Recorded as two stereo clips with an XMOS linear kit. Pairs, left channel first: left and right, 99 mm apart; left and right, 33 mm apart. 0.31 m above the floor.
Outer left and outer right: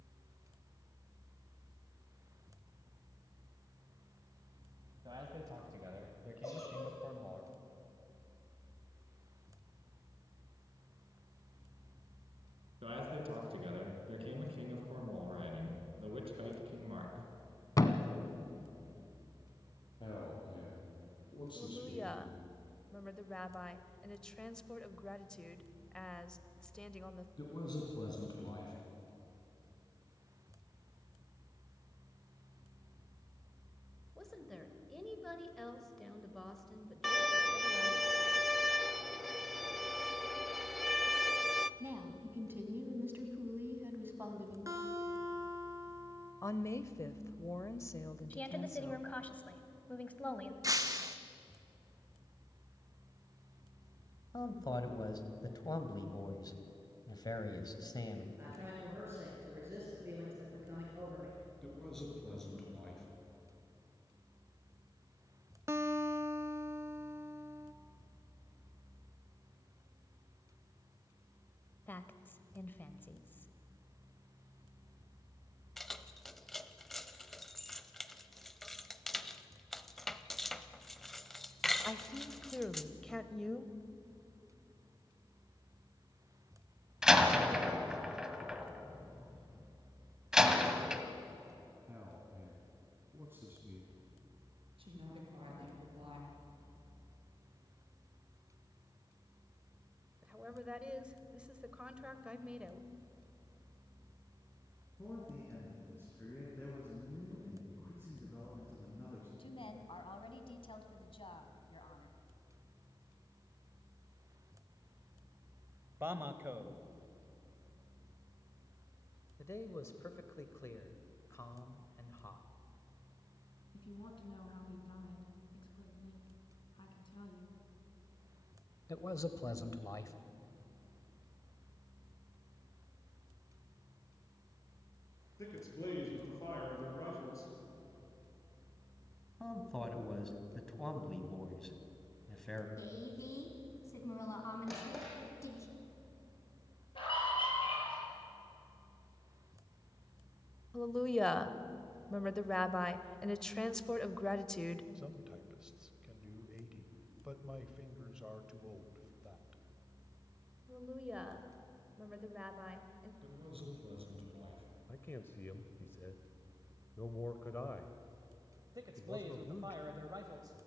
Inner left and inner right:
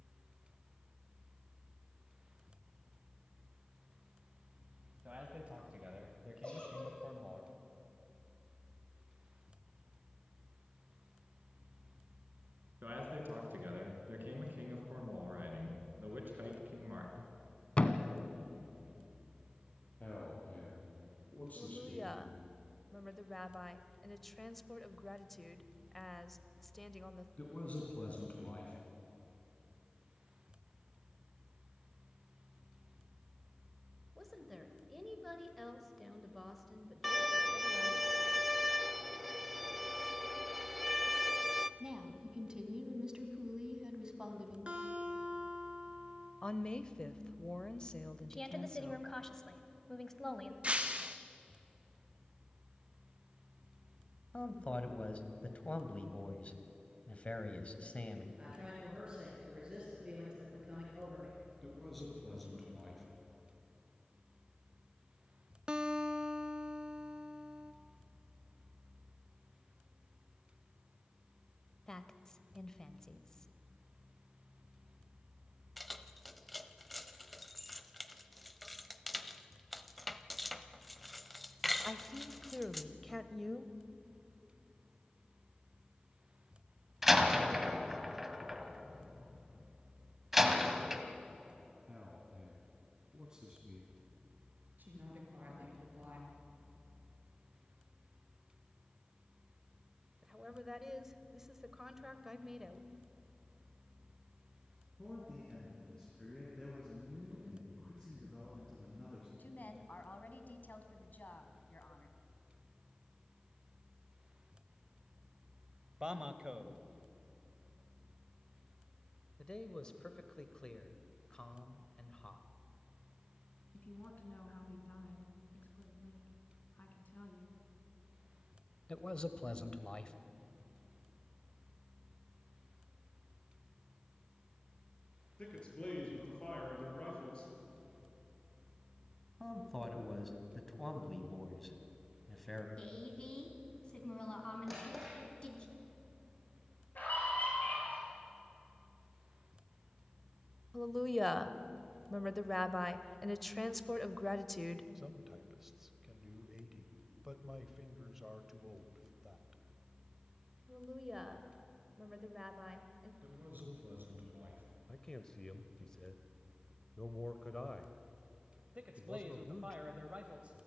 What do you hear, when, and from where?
5.0 s a man speaking: 45° right (ahead or behind), 2.5 m; by 7.4 s 15° left (ahead or behind), 1.8 m
6.4 s a giggle: 35° left (ahead or behind), 4 m
12.8 s a man speaking: 75° right (ahead or behind), 4.5 m
17.8 s a thud: 35° left (ahead or behind), 1.2 m
20.0 s a man speaking: 50° left (ahead or behind), 7 m
21.6 s a woman speaking: 5° left (ahead or behind), 1.1 m
27.4 s a man speaking: 45° left (ahead or behind), 3 m
34.1 s a woman speaking: centre (ahead or behind), 1.5 m
37.0 s a violin: centre (ahead or behind), 0.6 m
41.8 s a woman speaking: 20° right (ahead or behind), 2.5 m
44.7 s a guitar: 35° right (ahead or behind), 2.5 m
46.4 s a woman speaking: 30° left (ahead or behind), 0.9 m
48.3 s a woman speaking: 15° left (ahead or behind), 1.6 m
50.6 s breaking glass: 35° right (ahead or behind), 1.0 m
54.3 s a man speaking: 40° left (ahead or behind), 1.9 m
58.4 s a man speaking: 25° right (ahead or behind), 5 m
61.6 s a man speaking: 5° left (ahead or behind), 6 m
65.7 s a guitar: 30° right (ahead or behind), 0.8 m
71.9 s a woman speaking: 20° left (ahead or behind), 1.1 m
75.8 s keys jangling: centre (ahead or behind), 0.8 m
81.8 s a woman speaking: 5° left (ahead or behind), 1.1 m
87.0 s a door slam: 5° right (ahead or behind), 1.6 m
91.9 s a man speaking: 20° right (ahead or behind), 2 m
94.8 s a woman speaking: 65° right (ahead or behind), 6.5 m
100.2 s a woman speaking: 10° right (ahead or behind), 1.3 m
105.0 s a man speaking: 25° left (ahead or behind), 4.5 m
109.4 s a woman speaking: 60° left (ahead or behind), 2.0 m
116.0 s a man speaking: 25° right (ahead or behind), 1.3 m
119.4 s a man speaking: 25° left (ahead or behind), 1.2 m
123.7 s a woman speaking: 60° left (ahead or behind), 3.5 m
128.9 s a man speaking: 35° left (ahead or behind), 1.0 m
135.4 s a man speaking: 35° left (ahead or behind), 6 m
139.4 s a man speaking: 5° left (ahead or behind), 2.5 m
142.8 s a woman speaking: 30° left (ahead or behind), 3 m
144.7 s a drawer: centre (ahead or behind), 6.5 m
146.9 s a scream: 60° left (ahead or behind), 7.5 m
150.7 s a woman speaking: 5° left (ahead or behind), 1.0 m
154.9 s a man speaking: 10° right (ahead or behind), 1.6 m
160.7 s a woman speaking: 10° right (ahead or behind), 1.2 m
163.2 s a man speaking: 75° right (ahead or behind), 6 m
164.9 s a man speaking: 20° left (ahead or behind), 0.9 m
168.8 s a man speaking: 40° right (ahead or behind), 1.3 m